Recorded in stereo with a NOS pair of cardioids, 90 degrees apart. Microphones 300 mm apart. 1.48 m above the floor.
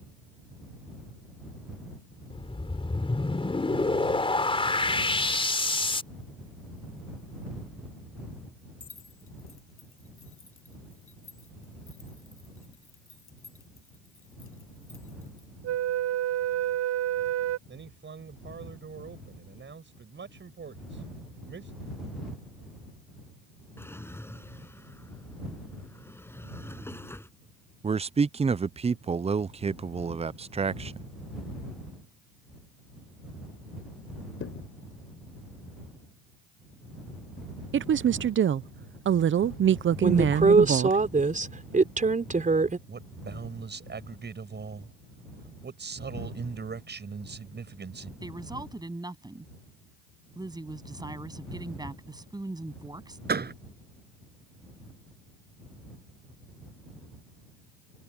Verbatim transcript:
Then he flung the parlor door open and announced with much importance, Miss... We're speaking of a people little capable of abstraction. It was Mister Dill, a little, meek-looking man with a bald... When the crow saw this, it turned to her and... What boundless aggregate of all? What subtle indirection and significance? They resulted in nothing. Lizzie was desirous of getting back the spoons and forks...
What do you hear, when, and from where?
2.3 s a whoosh: 15° left
8.8 s keys jangling: 45° left
15.6 s a flute: 60° right
17.7 s a man speaking: 40° right
23.8 s a drawer: 10° left
27.8 s a man speaking: 20° right
34.4 s a thud: 50° left
37.7 s a woman speaking: 40° right
40.0 s a woman speaking: 25° right
42.9 s a man speaking: 35° right
48.2 s a woman speaking: 15° right
53.3 s a door slam: 35° right